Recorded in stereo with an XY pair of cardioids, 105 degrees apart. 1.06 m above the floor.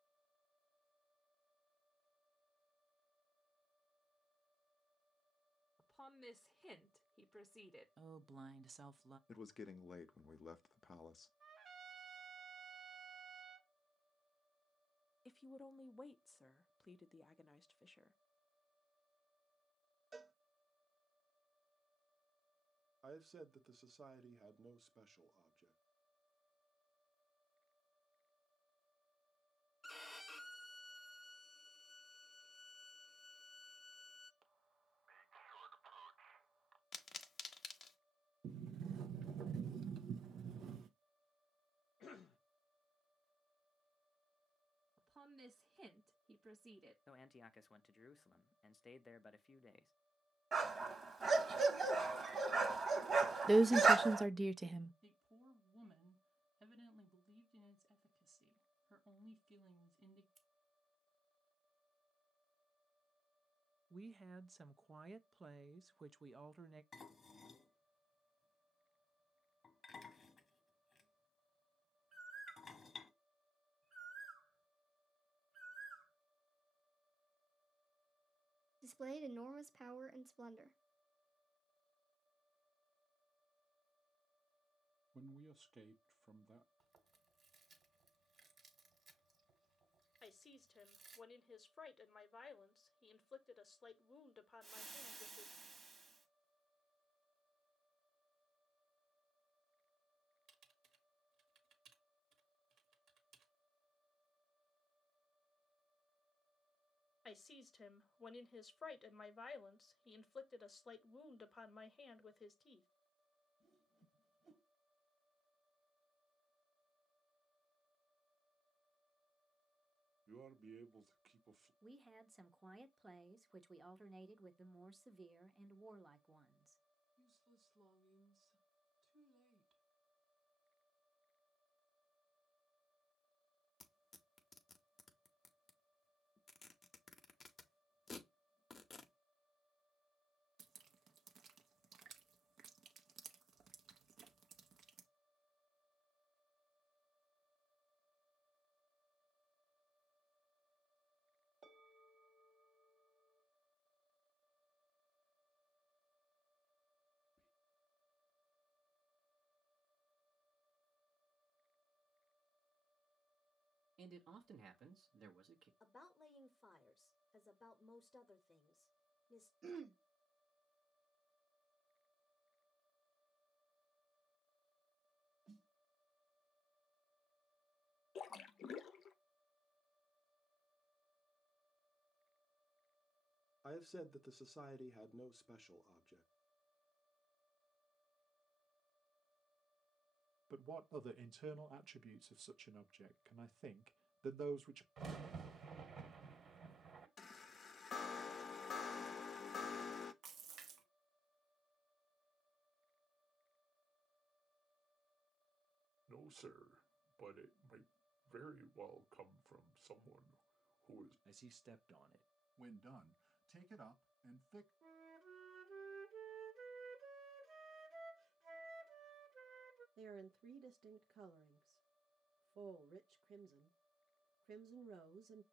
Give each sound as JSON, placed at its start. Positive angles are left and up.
{"t": 5.8, "sound": "a woman speaking", "azimuth_deg": 0, "distance_m": 1.0}
{"t": 8.0, "sound": "a woman speaking", "azimuth_deg": -35, "distance_m": 0.7}
{"t": 9.3, "sound": "a man speaking", "azimuth_deg": 35, "distance_m": 0.8}
{"t": 11.4, "sound": "a trumpet", "azimuth_deg": -50, "distance_m": 1.7}
{"t": 15.2, "sound": "a woman speaking", "azimuth_deg": 20, "distance_m": 0.6}
{"t": 20.1, "sound": "a cowbell", "azimuth_deg": -20, "distance_m": 0.7}
{"t": 23.0, "sound": "a man speaking", "azimuth_deg": -35, "distance_m": 0.9}
{"t": 29.8, "sound": "a violin", "azimuth_deg": 10, "distance_m": 0.6}
{"t": 34.4, "sound": "a man speaking", "azimuth_deg": -45, "distance_m": 0.9}
{"t": 36.9, "sound": "a pop", "azimuth_deg": 40, "distance_m": 0.9}
{"t": 38.4, "sound": "a sliding door", "azimuth_deg": -65, "distance_m": 0.6}
{"t": 42.0, "sound": "a cough", "azimuth_deg": 65, "distance_m": 0.7}
{"t": 45.0, "sound": "a woman speaking", "azimuth_deg": -30, "distance_m": 1.3}
{"t": 47.1, "sound": "a man speaking", "azimuth_deg": 30, "distance_m": 0.7}
{"t": 50.5, "sound": "a dog barking", "azimuth_deg": -35, "distance_m": 1.5}
{"t": 53.5, "sound": "a woman speaking", "azimuth_deg": -20, "distance_m": 0.6}
{"t": 55.0, "sound": "a woman speaking", "azimuth_deg": -35, "distance_m": 1.5}
{"t": 60.4, "sound": "scissors", "azimuth_deg": -40, "distance_m": 1.5}
{"t": 63.9, "sound": "a woman speaking", "azimuth_deg": -30, "distance_m": 0.6}
{"t": 66.9, "sound": "dishes clattering", "azimuth_deg": 35, "distance_m": 1.2}
{"t": 72.1, "sound": "a bird", "azimuth_deg": -50, "distance_m": 1.7}
{"t": 78.8, "sound": "a woman speaking", "azimuth_deg": -30, "distance_m": 0.8}
{"t": 85.1, "sound": "a man speaking", "azimuth_deg": -25, "distance_m": 0.8}
{"t": 86.8, "sound": "chewing", "azimuth_deg": -45, "distance_m": 1.7}
{"t": 90.2, "sound": "a woman speaking", "azimuth_deg": 30, "distance_m": 1.0}
{"t": 94.6, "sound": "frying", "azimuth_deg": -30, "distance_m": 1.3}
{"t": 100.5, "sound": "typing on a keyboard", "azimuth_deg": -65, "distance_m": 1.3}
{"t": 107.2, "sound": "a woman speaking", "azimuth_deg": 35, "distance_m": 1.1}
{"t": 113.6, "sound": "a whoosh", "azimuth_deg": -50, "distance_m": 1.6}
{"t": 120.3, "sound": "a man speaking", "azimuth_deg": -40, "distance_m": 1.1}
{"t": 121.8, "sound": "a woman speaking", "azimuth_deg": -20, "distance_m": 0.9}
{"t": 127.2, "sound": "a woman speaking", "azimuth_deg": -40, "distance_m": 1.5}
{"t": 133.8, "sound": "tearing paper", "azimuth_deg": 30, "distance_m": 0.9}
{"t": 140.6, "sound": "dripping", "azimuth_deg": -55, "distance_m": 0.8}
{"t": 151.6, "sound": "a bell", "azimuth_deg": -55, "distance_m": 1.5}
{"t": 157.4, "sound": "whispering", "azimuth_deg": 25, "distance_m": 0.7}
{"t": 164.0, "sound": "a man speaking", "azimuth_deg": -55, "distance_m": 1.0}
{"t": 165.8, "sound": "a woman speaking", "azimuth_deg": 25, "distance_m": 1.0}
{"t": 169.6, "sound": "throat clearing", "azimuth_deg": -40, "distance_m": 1.1}
{"t": 175.5, "sound": "a snare drum", "azimuth_deg": -45, "distance_m": 1.0}
{"t": 178.2, "sound": "a splash", "azimuth_deg": 55, "distance_m": 0.6}
{"t": 183.6, "sound": "a man speaking", "azimuth_deg": 0, "distance_m": 0.9}
{"t": 190.5, "sound": "a man speaking", "azimuth_deg": -60, "distance_m": 0.8}
{"t": 195.0, "sound": "a crack", "azimuth_deg": -50, "distance_m": 1.6}
{"t": 197.2, "sound": "a chime", "azimuth_deg": 40, "distance_m": 0.7}
{"t": 200.2, "sound": "a splash", "azimuth_deg": -60, "distance_m": 1.0}
{"t": 206.1, "sound": "a man speaking", "azimuth_deg": -50, "distance_m": 1.4}
{"t": 211.2, "sound": "a man speaking", "azimuth_deg": -45, "distance_m": 0.7}
{"t": 212.6, "sound": "a man speaking", "azimuth_deg": -45, "distance_m": 1.7}
{"t": 214.8, "sound": "a flute", "azimuth_deg": -45, "distance_m": 1.4}
{"t": 220.0, "sound": "a woman speaking", "azimuth_deg": -70, "distance_m": 0.8}